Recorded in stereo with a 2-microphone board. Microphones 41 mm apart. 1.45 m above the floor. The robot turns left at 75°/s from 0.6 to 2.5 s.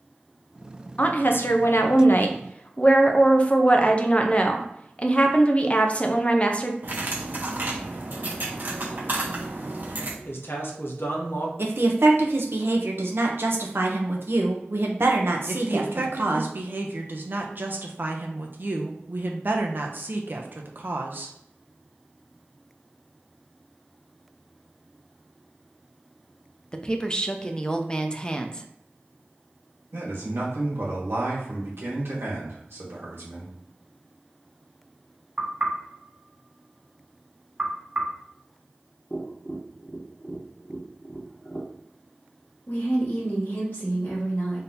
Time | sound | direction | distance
1.0 | a woman speaking | 145° left | 0.6 m
6.8 | cutlery clinking | 55° right (ahead or behind) | 1.1 m
10.2 | a man speaking | 70° left (ahead or behind) | 0.9 m
11.6 | a woman speaking | 75° right (ahead or behind) | 0.9 m
15.5 | a woman speaking | 55° right (ahead or behind) | 0.7 m
26.7 | a woman speaking | 20° left (ahead or behind) | 0.5 m
29.9 | a man speaking | 75° right (ahead or behind) | 1.8 m
35.4 | knocking | 45° right (ahead or behind) | 2 m
39.1 | tapping | 50° left (ahead or behind) | 1.1 m
42.7 | a woman speaking | 60° left (ahead or behind) | 1.4 m